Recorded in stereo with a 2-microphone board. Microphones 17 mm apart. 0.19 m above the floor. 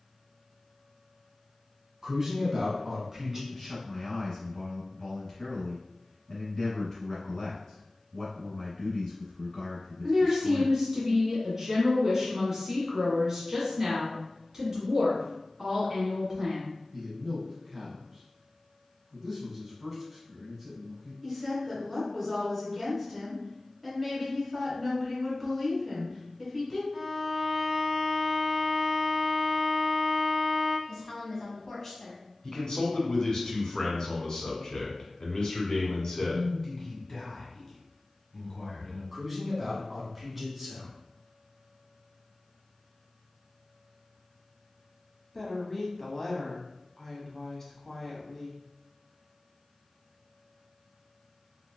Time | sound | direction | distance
2.0 | a man speaking | 35° right (ahead or behind) | 1.2 m
3.5 | a man speaking | 25° left (ahead or behind) | 1.3 m
10.0 | a woman speaking | 25° right (ahead or behind) | 1.5 m
16.9 | a man speaking | 20° right (ahead or behind) | 1.3 m
21.2 | a woman speaking | 5° right (ahead or behind) | 1.9 m
26.9 | a violin | 15° right (ahead or behind) | 0.7 m
30.9 | a woman speaking | 25° left (ahead or behind) | 1.3 m
32.4 | a man speaking | 45° left (ahead or behind) | 1.3 m
36.1 | a man speaking | 25° left (ahead or behind) | 1.8 m
39.1 | a man speaking | 15° right (ahead or behind) | 1.4 m
45.3 | a woman speaking | 20° left (ahead or behind) | 1.0 m